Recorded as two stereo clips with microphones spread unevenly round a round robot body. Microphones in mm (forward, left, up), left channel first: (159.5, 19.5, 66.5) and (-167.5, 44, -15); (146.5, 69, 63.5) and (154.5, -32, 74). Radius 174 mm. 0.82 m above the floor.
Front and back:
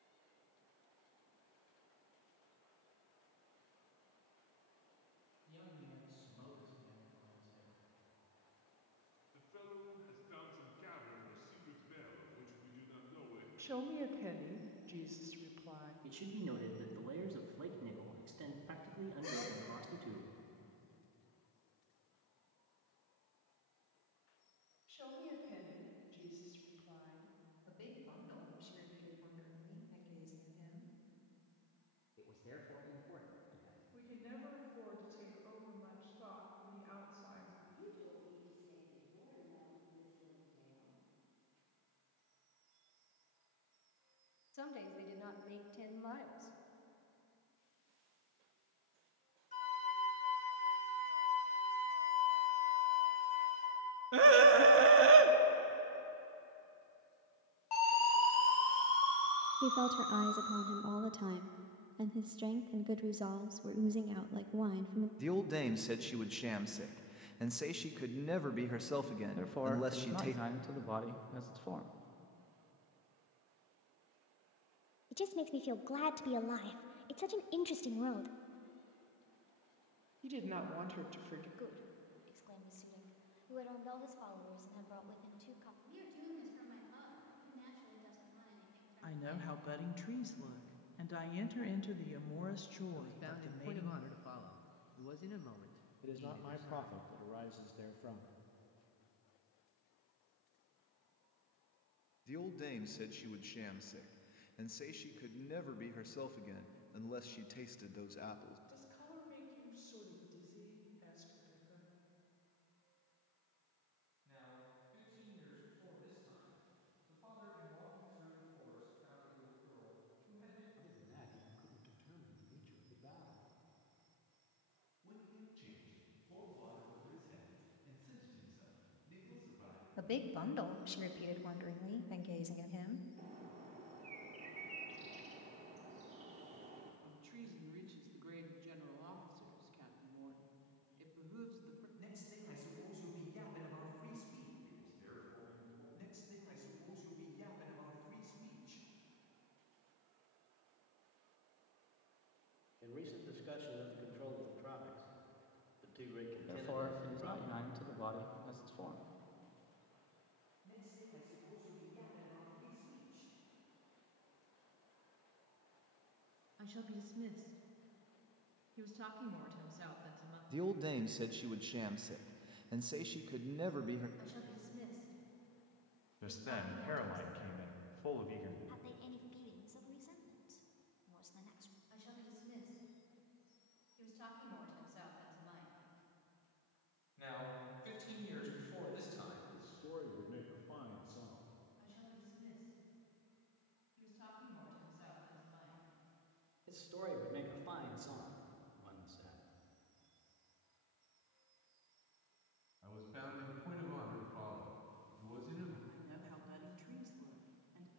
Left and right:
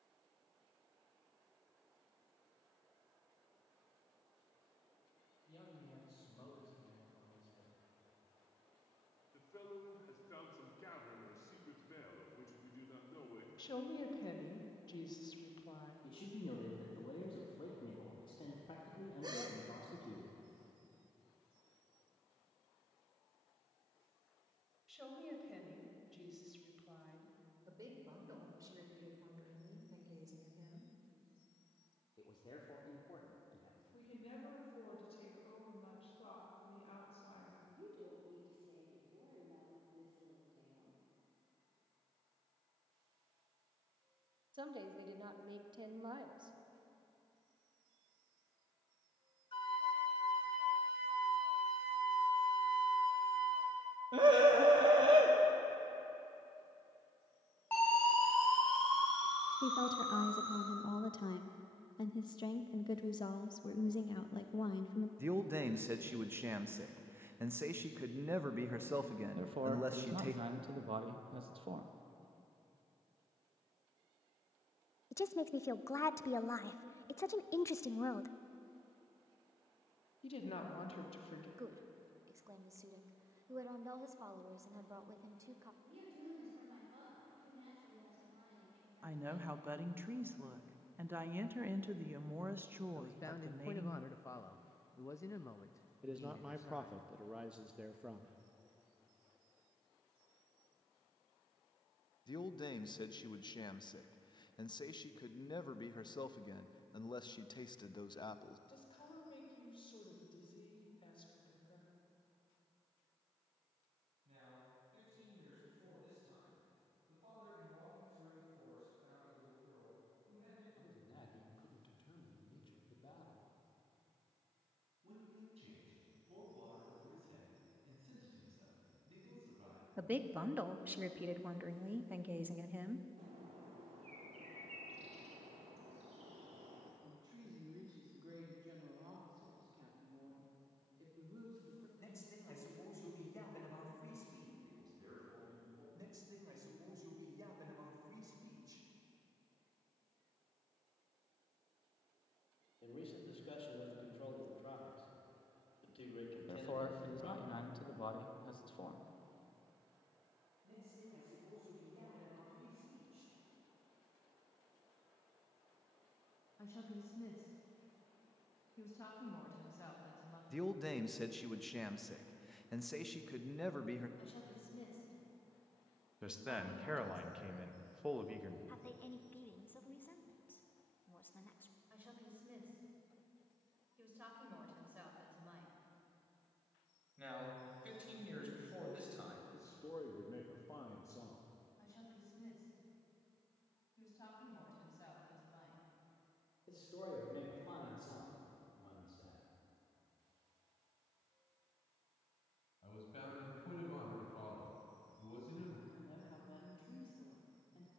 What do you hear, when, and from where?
5.5 s a man speaking: 40° left, 3.5 m
9.3 s a man speaking: 35° left, 2 m
13.6 s a woman speaking: 110° left, 1.4 m
16.0 s a man speaking: 135° left, 1.3 m
19.2 s a gasp: 40° right, 1.5 m
24.9 s a woman speaking: straight ahead, 4 m
27.6 s a woman speaking: 30° right, 3.5 m
32.2 s a man speaking: 55° left, 1.8 m
33.9 s a woman speaking: 80° left, 3 m
37.7 s a woman speaking: 55° right, 3 m
44.5 s a woman speaking: 45° right, 1.3 m
49.5 s a flute: 60° left, 3.5 m
54.1 s a scream: 140° right, 1.1 m
57.7 s a siren: 20° left, 6 m; by 60.6 s 20° right, 4 m
59.6 s a woman speaking: 115° left, 0.5 m
65.2 s a man speaking: 130° right, 0.6 m
69.4 s a man speaking: 100° right, 0.5 m
75.1 s a woman speaking: 75° left, 0.5 m
80.2 s a woman speaking: 110° left, 1.3 m
81.6 s a woman speaking: 25° right, 1.3 m
85.8 s a woman speaking: 120° right, 3 m
89.0 s a woman speaking: 40° right, 0.8 m
92.9 s a man speaking: 45° left, 0.6 m
96.0 s a man speaking: straight ahead, 0.8 m
102.3 s a man speaking: 65° left, 0.8 m
108.7 s a woman speaking: 65° left, 4 m
114.2 s a man speaking: 90° right, 4.5 m
120.8 s a man speaking: 65° left, 2.5 m
125.0 s a man speaking: 75° right, 6.5 m
130.0 s a woman speaking: 10° right, 1.2 m
133.2 s a bird: 115° right, 1.3 m
137.0 s a woman speaking: 150° right, 1.8 m
142.0 s a man speaking: 35° left, 5.5 m
144.6 s a man speaking: 40° right, 7 m
145.9 s a man speaking: 35° right, 4 m
152.8 s a man speaking: 85° left, 3 m
156.5 s a man speaking: 75° left, 1.4 m
160.6 s a man speaking: 80° right, 4.5 m
166.6 s a woman speaking: 150° left, 1.2 m
170.5 s a man speaking: 170° left, 0.6 m
174.2 s a woman speaking: 75° left, 3.5 m
176.2 s a man speaking: straight ahead, 1.3 m
178.7 s a woman speaking: 30° left, 1.8 m
181.9 s a woman speaking: 10° right, 4 m
187.2 s a man speaking: 10° right, 5 m
189.5 s a man speaking: 40° left, 1.5 m
191.8 s a woman speaking: 40° left, 6.5 m
196.7 s a man speaking: 145° left, 1.6 m
202.8 s a man speaking: 90° left, 4 m
205.9 s a woman speaking: 135° left, 1.5 m